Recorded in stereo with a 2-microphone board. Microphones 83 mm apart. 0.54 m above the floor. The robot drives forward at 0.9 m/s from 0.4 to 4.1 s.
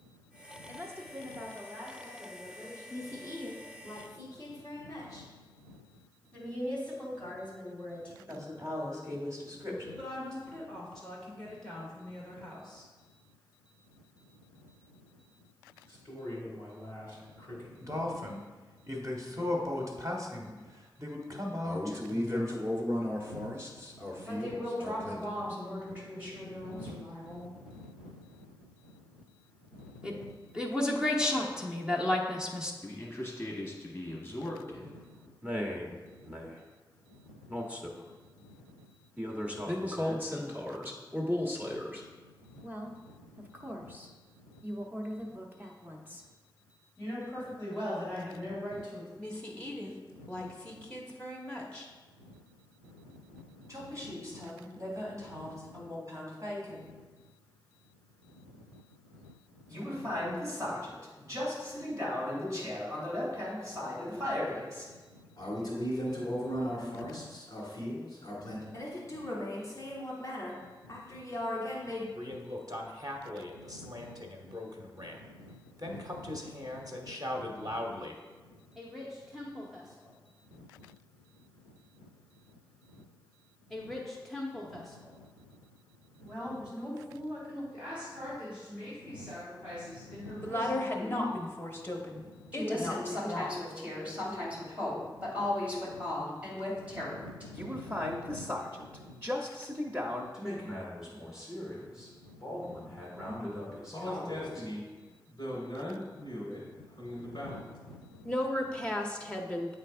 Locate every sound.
0.7 s a woman speaking: 25° right (ahead or behind), 0.7 m; by 2.8 s 10° right (ahead or behind), 1.8 m
2.9 s a woman speaking: 40° left (ahead or behind), 1.2 m
6.3 s a woman speaking: 15° left (ahead or behind), 3 m
8.3 s a woman speaking: 40° right (ahead or behind), 1.9 m
10.0 s a woman speaking: 10° left (ahead or behind), 2 m
15.8 s a man speaking: 30° left (ahead or behind), 2 m
17.8 s a man speaking: 40° right (ahead or behind), 1.1 m
21.6 s a man speaking: 35° right (ahead or behind), 1.2 m
24.3 s a woman speaking: 20° right (ahead or behind), 3 m
30.0 s a woman speaking: 5° right (ahead or behind), 0.9 m
32.8 s a man speaking: 25° left (ahead or behind), 0.9 m
35.4 s a man speaking: 15° right (ahead or behind), 0.9 m
39.6 s a man speaking: 20° right (ahead or behind), 1.3 m
42.6 s a woman speaking: 25° right (ahead or behind), 0.9 m
47.0 s a man speaking: 10° right (ahead or behind), 3 m
49.2 s a woman speaking: 15° left (ahead or behind), 1.1 m
53.7 s a woman speaking: 35° right (ahead or behind), 3 m
59.7 s a man speaking: 35° right (ahead or behind), 3 m
65.4 s a man speaking: 45° left (ahead or behind), 2 m
68.7 s a woman speaking: 40° left (ahead or behind), 1.3 m
72.2 s a man speaking: 50° right (ahead or behind), 0.9 m
78.8 s a woman speaking: centre (ahead or behind), 1.0 m
83.7 s a woman speaking: 5° left (ahead or behind), 0.9 m
86.2 s a woman speaking: 10° right (ahead or behind), 2.5 m
87.7 s a woman speaking: 15° right (ahead or behind), 3 m
90.4 s a woman speaking: 25° left (ahead or behind), 0.9 m
92.5 s a woman speaking: 15° right (ahead or behind), 2.5 m
97.5 s a man speaking: 25° right (ahead or behind), 0.7 m
100.3 s a man speaking: 5° right (ahead or behind), 1.7 m
103.9 s a man speaking: 55° left (ahead or behind), 1.8 m
108.2 s a woman speaking: 15° left (ahead or behind), 0.7 m